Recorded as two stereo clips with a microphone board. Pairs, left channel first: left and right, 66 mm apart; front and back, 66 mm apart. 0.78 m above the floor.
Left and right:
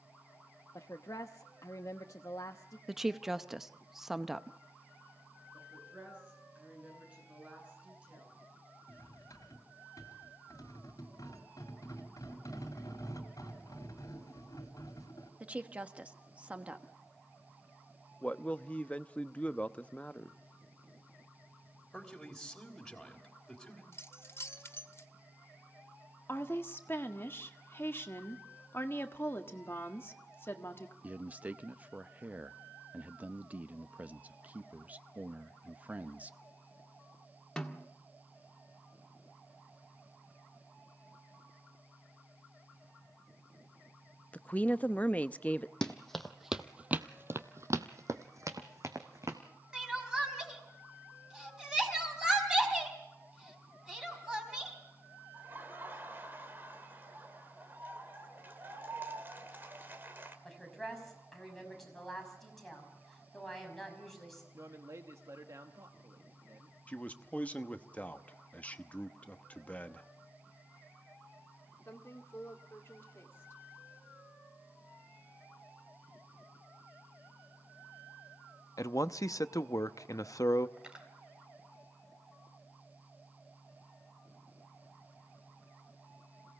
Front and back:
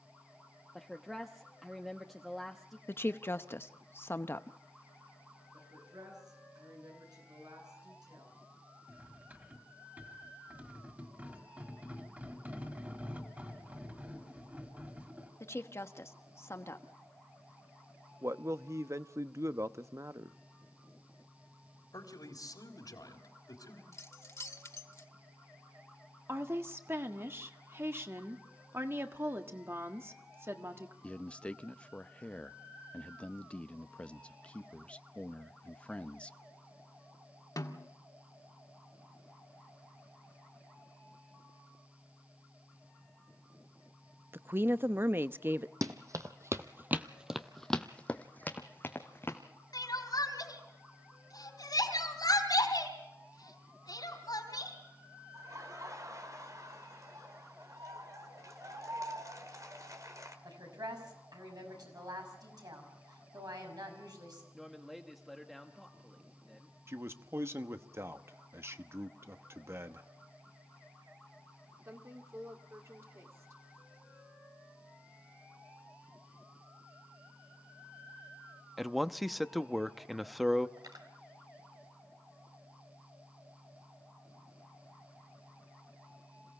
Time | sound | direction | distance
0.8 | a woman speaking | 90° left | 0.8 m
2.9 | a woman speaking | 5° right | 0.6 m
5.5 | a woman speaking | 160° right | 9 m
8.9 | cutlery clinking | 115° left | 2.5 m
15.4 | a woman speaking | 25° right | 1.4 m
18.2 | a man speaking | 155° left | 0.6 m
21.9 | a man speaking | 5° left | 3.5 m
23.9 | keys jangling | 40° left | 1.5 m
26.3 | a woman speaking | 135° left | 1.7 m
31.0 | a man speaking | 50° right | 0.7 m
37.6 | a snare drum | 10° left | 1.8 m
44.3 | a woman speaking | 145° left | 0.5 m
45.8 | running footsteps | 165° left | 1.4 m
49.7 | crying | 10° right | 4 m
55.3 | laughter | 150° right | 2.5 m
60.5 | a woman speaking | 175° left | 6 m
64.5 | a man speaking | 90° right | 1.6 m
66.9 | a man speaking | 150° left | 1.0 m
71.8 | a woman speaking | 140° left | 2 m
78.8 | a man speaking | 90° left | 0.7 m
80.8 | cutlery clinking | 165° right | 2.5 m